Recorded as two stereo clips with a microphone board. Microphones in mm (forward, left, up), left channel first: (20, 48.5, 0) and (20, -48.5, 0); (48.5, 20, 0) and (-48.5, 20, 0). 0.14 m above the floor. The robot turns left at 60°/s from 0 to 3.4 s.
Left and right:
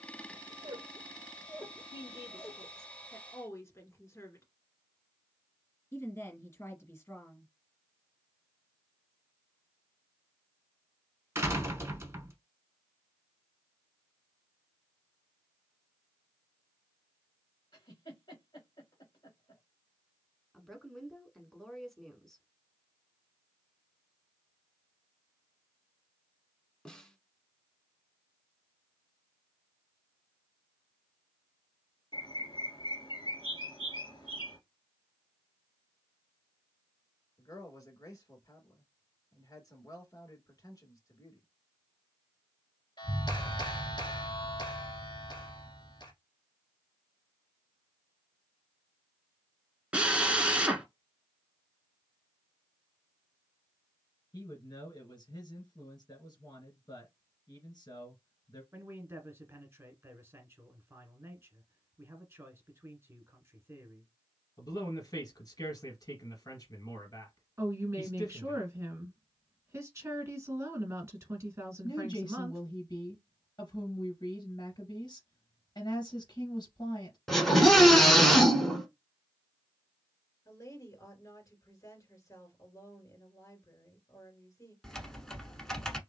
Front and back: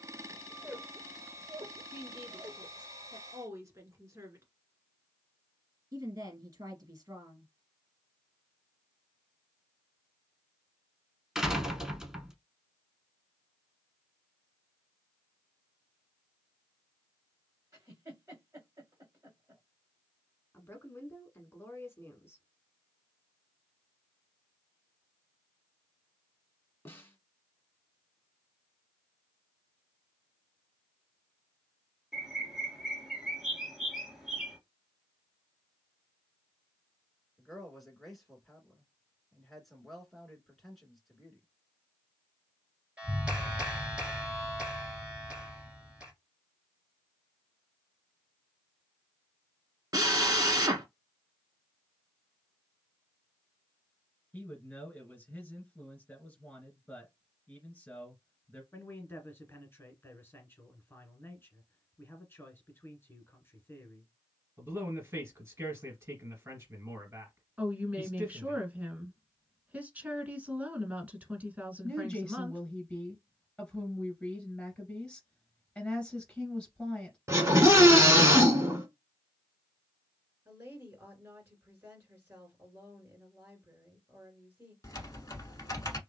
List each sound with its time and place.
0.5 s a squeak: 95° right, 0.7 m; by 2.8 s 125° left, 0.7 m
1.9 s a woman speaking: 135° right, 1.6 m; by 4.5 s 135° left, 1.6 m
5.9 s a woman speaking: 140° left, 2 m
11.3 s a door slam: 105° right, 0.8 m
17.7 s a giggle: 120° left, 2.0 m
20.5 s a woman speaking: 10° left, 1.1 m
26.9 s a snare drum: 20° left, 1.2 m
32.1 s a bird: 95° left, 1.7 m
37.4 s a man speaking: 85° left, 2 m
43.0 s a clap: 105° left, 2 m
49.9 s a drill: 160° right, 1.0 m
54.3 s a man speaking: 70° left, 2.5 m
58.7 s a man speaking: 45° right, 1.3 m
64.6 s a man speaking: 125° left, 2.5 m
67.6 s a woman speaking: 120° right, 1.2 m
71.8 s a woman speaking: 80° left, 2.5 m
77.3 s a scream: 175° left, 1.6 m
80.5 s a woman speaking: 120° left, 2.5 m
84.8 s typing on a keyboard: 10° left, 1.0 m